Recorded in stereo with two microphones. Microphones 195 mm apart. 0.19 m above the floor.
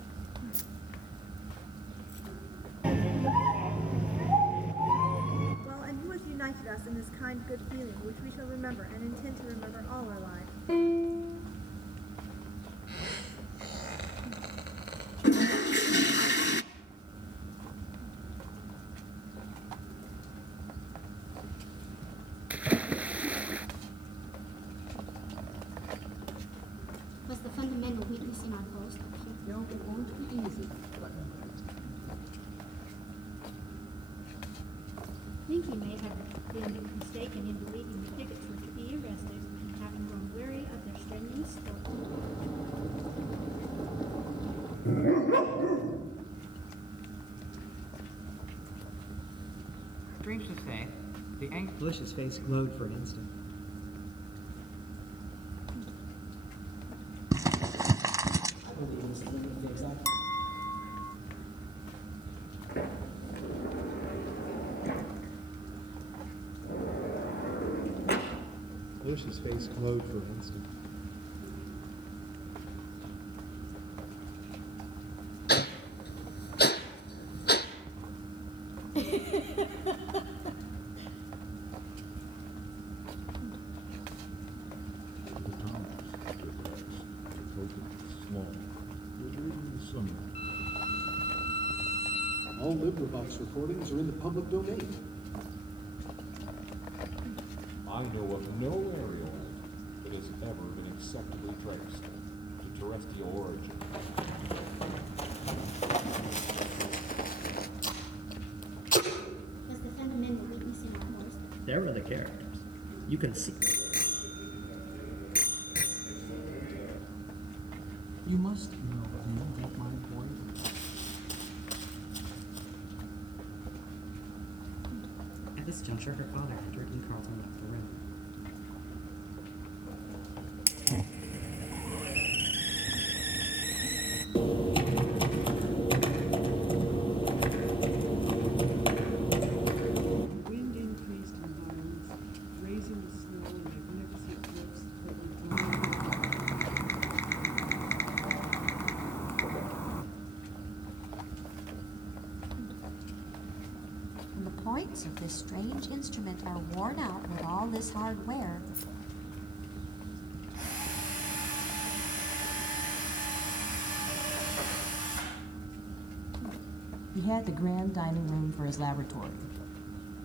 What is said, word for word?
Well, and who has united us in this kind, good feeling, which we shall remember and intend to remember all our lives? The fundamental weakness in our post. No, it won't be easy. I think he may have been mistaken in believing the pickets were to be arrested and having grown weary of their strenuous sport. Strange to say, the angry Felicia's face glowed for an instant. Felicia's face glowed for an instant. All LibriVox recordings are in the public domain. I know of no aerial that has ever been acceptably traced to terrestrial origin. That's the fundamental weakness in our course. There are the characters. You can see. You must know that my boy. At this juncture, her father entered and Carlton left the room. Wind increased in violence, raising the snow in magnificent drifts that were drawn. And the points of this strange instrument are worn out with all this hard wear. He had the grand dining room for his laboratory.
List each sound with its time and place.
0.5 s keys jangling: 55° left (ahead or behind), 1.4 m; by 2.3 s 70° left (ahead or behind), 2.5 m
2.8 s a scream: 5° right (ahead or behind), 4 m
5.7 s a woman speaking: 15° right (ahead or behind), 2 m
10.7 s a piano: 30° left (ahead or behind), 7 m
12.9 s a squeak: 60° left (ahead or behind), 6 m
15.2 s a toilet flushing: 70° left (ahead or behind), 0.6 m
22.5 s a splash: 10° right (ahead or behind), 0.5 m
27.3 s a woman speaking: 25° left (ahead or behind), 2.5 m
29.4 s a woman speaking: 15° left (ahead or behind), 6 m
35.5 s a woman speaking: 10° right (ahead or behind), 2 m
41.9 s boiling: 20° left (ahead or behind), 6 m
44.9 s a dog barking: 90° left, 5 m
50.2 s a man speaking: 10° left (ahead or behind), 1.8 m
51.8 s a man speaking: 30° left (ahead or behind), 2 m
57.3 s crumpling: 20° right (ahead or behind), 1.0 m
58.6 s a man speaking: 80° left, 8 m
60.0 s a clink: 15° left (ahead or behind), 0.6 m
62.7 s a sliding door: 60° left (ahead or behind), 4.5 m
69.0 s a man speaking: 25° right (ahead or behind), 3 m
75.5 s a whoosh: 60° left (ahead or behind), 1.1 m
79.0 s a giggle: 35° left (ahead or behind), 2.5 m
85.4 s a man speaking: 25° left (ahead or behind), 2 m
90.3 s a violin: 30° left (ahead or behind), 2 m
92.6 s a man speaking: 10° left (ahead or behind), 5 m
97.9 s a man speaking: 25° left (ahead or behind), 3.5 m
103.8 s running footsteps: 30° left (ahead or behind), 6.5 m; by 107.7 s 55° left (ahead or behind), 2.5 m
107.8 s tape being pulled: 45° left (ahead or behind), 5 m
109.7 s a woman speaking: 70° left (ahead or behind), 5 m
111.7 s a man speaking: 40° right (ahead or behind), 1.9 m
113.6 s a bicycle bell: 50° left (ahead or behind), 2 m
118.3 s a man speaking: 30° right (ahead or behind), 1.5 m
120.5 s crumpling: 40° left (ahead or behind), 4 m
125.6 s a man speaking: 45° left (ahead or behind), 1.7 m
130.7 s a hiss: 10° right (ahead or behind), 1.0 m
134.3 s typing on a keyboard: 25° left (ahead or behind), 3 m
140.4 s a woman speaking: 50° right (ahead or behind), 1.6 m
145.5 s typing on a keyboard: 10° left (ahead or behind), 1.6 m
154.4 s a woman speaking: 20° left (ahead or behind), 1.3 m
158.7 s keys jangling: 50° left (ahead or behind), 2 m
160.6 s a drill: 45° left (ahead or behind), 7.5 m
167.2 s a woman speaking: 20° left (ahead or behind), 1.2 m